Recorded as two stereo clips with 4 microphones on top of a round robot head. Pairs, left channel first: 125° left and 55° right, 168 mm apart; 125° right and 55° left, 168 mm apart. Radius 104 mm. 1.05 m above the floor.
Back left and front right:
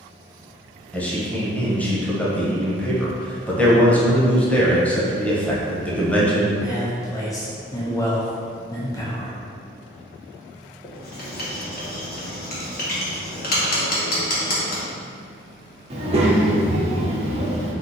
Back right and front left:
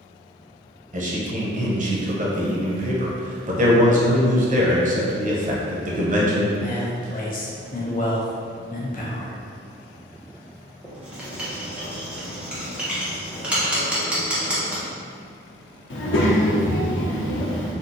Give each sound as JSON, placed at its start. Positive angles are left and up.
{"t": 0.9, "sound": "a man speaking", "azimuth_deg": 45, "distance_m": 0.8}
{"t": 6.6, "sound": "a man speaking", "azimuth_deg": -165, "distance_m": 0.6}
{"t": 10.8, "sound": "writing", "azimuth_deg": 140, "distance_m": 0.9}
{"t": 15.9, "sound": "a child speaking", "azimuth_deg": -115, "distance_m": 0.7}